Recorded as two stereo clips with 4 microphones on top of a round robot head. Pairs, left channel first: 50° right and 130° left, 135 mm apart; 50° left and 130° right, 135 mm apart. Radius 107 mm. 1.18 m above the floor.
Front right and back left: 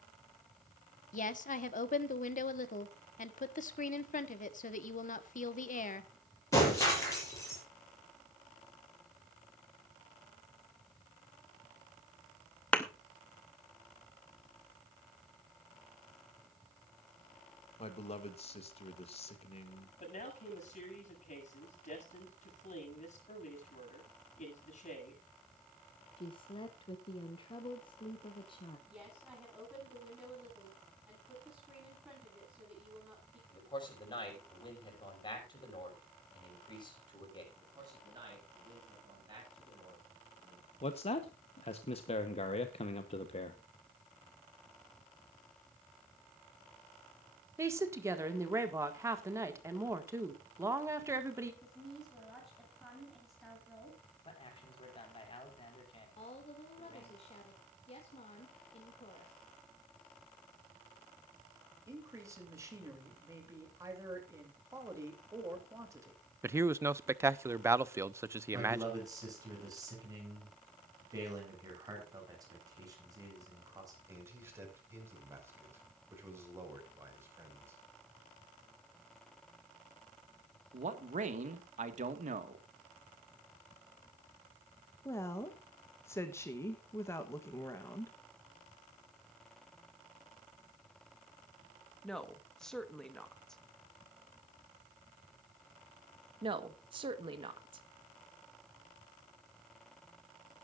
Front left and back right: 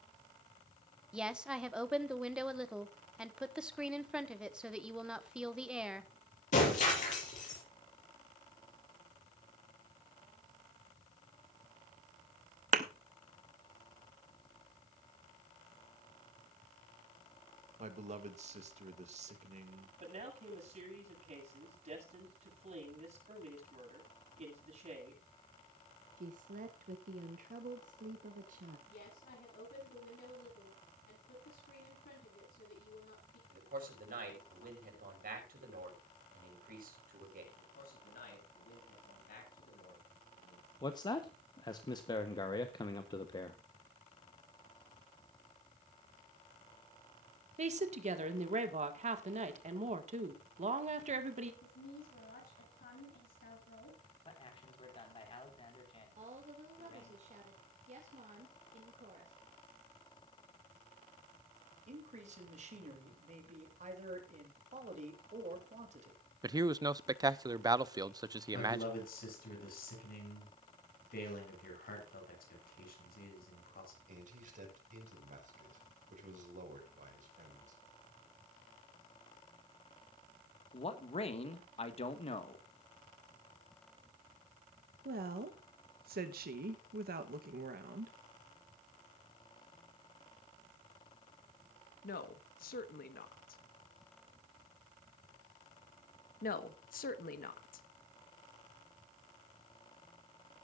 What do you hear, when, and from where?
1.1 s a woman speaking: 45° right, 1.3 m
6.5 s breaking glass: 20° left, 8 m
12.7 s a thud: 130° right, 0.6 m
17.8 s a man speaking: 90° right, 2 m
20.0 s a man speaking: 85° right, 7.5 m
26.2 s a woman speaking: 105° right, 1.2 m
28.9 s a woman speaking: 45° left, 9.5 m
33.5 s a man speaking: 110° right, 6.5 m
37.5 s a man speaking: 70° left, 9 m
40.8 s a man speaking: 10° right, 1.0 m
47.6 s a woman speaking: 160° right, 1.8 m
51.6 s a woman speaking: 40° left, 10 m
54.2 s a man speaking: straight ahead, 5 m
56.2 s a woman speaking: 95° right, 2.5 m
61.9 s a man speaking: 165° right, 3 m
66.4 s a man speaking: 170° right, 0.8 m
68.5 s a man speaking: 65° left, 7.5 m
74.1 s a man speaking: 160° right, 5.5 m
80.7 s a man speaking: 100° left, 1.8 m
85.0 s a woman speaking: 125° right, 1.0 m
92.0 s a woman speaking: 35° left, 1.4 m
96.4 s a woman speaking: 75° left, 1.3 m